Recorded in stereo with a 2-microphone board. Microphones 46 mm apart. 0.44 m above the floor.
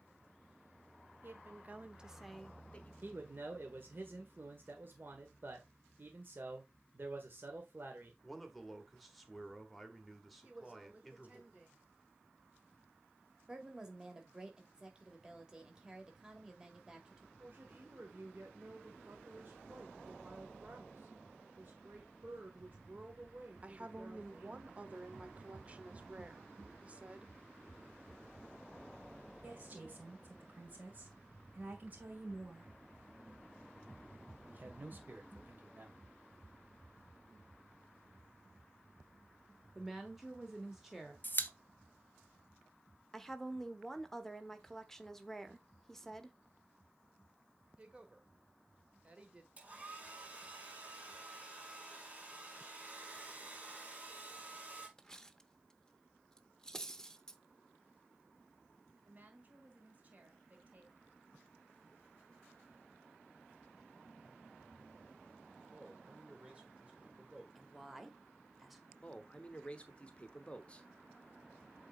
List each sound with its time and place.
1.2 s a woman speaking: 50° right (ahead or behind), 1.2 m; by 2.9 s 30° left (ahead or behind), 1.2 m
3.0 s a man speaking: 45° right (ahead or behind), 1.5 m
8.2 s a man speaking: centre (ahead or behind), 1.6 m
10.4 s a woman speaking: 20° right (ahead or behind), 5.5 m
13.5 s a woman speaking: 15° right (ahead or behind), 2 m
17.4 s a woman speaking: 40° right (ahead or behind), 1.5 m
23.6 s a woman speaking: 30° right (ahead or behind), 1.0 m
29.4 s a woman speaking: 35° right (ahead or behind), 3 m
34.4 s a man speaking: 40° right (ahead or behind), 2.5 m
39.8 s a woman speaking: 5° right (ahead or behind), 1.2 m
41.2 s a pop: 45° left (ahead or behind), 0.7 m
43.1 s a woman speaking: 10° left (ahead or behind), 0.9 m
47.8 s a woman speaking: 25° right (ahead or behind), 1.7 m
49.6 s a hair dryer: 30° right (ahead or behind), 5.5 m
55.0 s cutlery clinking: 15° left (ahead or behind), 0.6 m
59.0 s a woman speaking: 40° right (ahead or behind), 3.5 m
65.7 s a man speaking: 20° right (ahead or behind), 5.5 m
67.5 s a woman speaking: centre (ahead or behind), 1.5 m
69.0 s a man speaking: 25° left (ahead or behind), 1.0 m